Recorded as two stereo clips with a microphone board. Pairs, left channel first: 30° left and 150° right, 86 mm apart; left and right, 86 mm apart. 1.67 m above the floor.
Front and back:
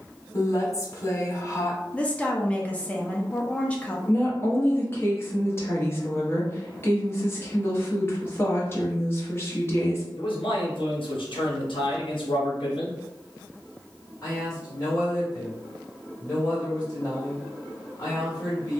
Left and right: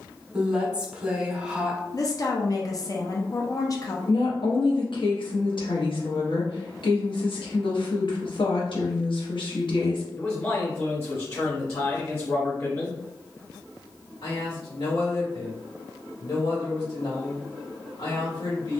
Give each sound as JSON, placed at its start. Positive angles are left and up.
{"t": 0.3, "sound": "a woman speaking", "azimuth_deg": -15, "distance_m": 0.8}
{"t": 1.9, "sound": "a woman speaking", "azimuth_deg": 95, "distance_m": 0.6}
{"t": 4.1, "sound": "a woman speaking", "azimuth_deg": 90, "distance_m": 1.0}
{"t": 10.2, "sound": "a man speaking", "azimuth_deg": 30, "distance_m": 0.7}
{"t": 14.2, "sound": "a man speaking", "azimuth_deg": 80, "distance_m": 1.5}